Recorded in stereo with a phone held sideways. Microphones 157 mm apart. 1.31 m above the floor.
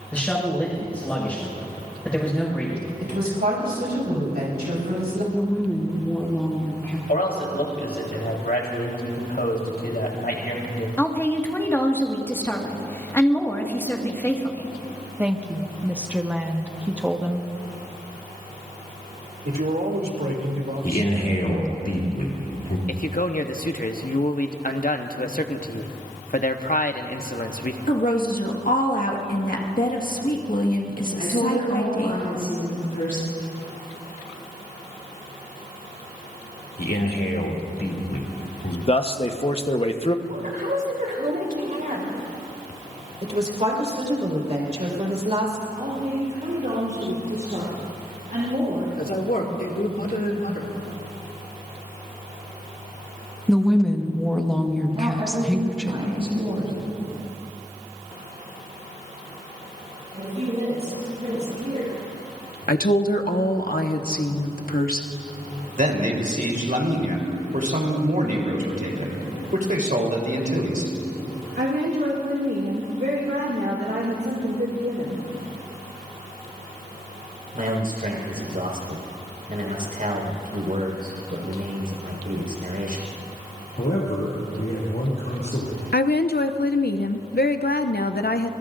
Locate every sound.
0.1 s a man speaking: 10° left (ahead or behind), 5.5 m
3.0 s a woman speaking: 85° right, 4.5 m
5.3 s a woman speaking: 10° left (ahead or behind), 1.5 m
7.1 s a man speaking: 85° left, 3.5 m
11.0 s a woman speaking: 15° left (ahead or behind), 1.8 m
15.2 s a woman speaking: 10° right (ahead or behind), 1.3 m
19.4 s a man speaking: 70° right (ahead or behind), 2.5 m
20.8 s a man speaking: 60° left (ahead or behind), 2.5 m
22.9 s a man speaking: 60° left (ahead or behind), 1.0 m
27.9 s a woman speaking: 60° left (ahead or behind), 1.6 m
31.2 s a woman speaking: 70° left (ahead or behind), 6.5 m
36.8 s a man speaking: 80° left, 2.5 m
38.9 s a man speaking: 40° left (ahead or behind), 1.0 m
40.2 s a woman speaking: 60° right (ahead or behind), 3.5 m
43.2 s a woman speaking: 40° right (ahead or behind), 4.5 m
45.8 s a woman speaking: 65° right (ahead or behind), 3.5 m
49.0 s a man speaking: 65° left (ahead or behind), 2 m
53.5 s a woman speaking: 5° left (ahead or behind), 1.4 m
54.9 s a woman speaking: 35° right (ahead or behind), 5.5 m
60.1 s a woman speaking: 45° right (ahead or behind), 8.5 m
62.7 s a woman speaking: 70° left (ahead or behind), 1.2 m
65.8 s a man speaking: 60° right (ahead or behind), 3.5 m
71.6 s a woman speaking: 80° right, 2.5 m
77.5 s a man speaking: 60° right (ahead or behind), 4.5 m
83.8 s a man speaking: 85° left, 2.5 m
85.9 s a woman speaking: 85° left, 0.5 m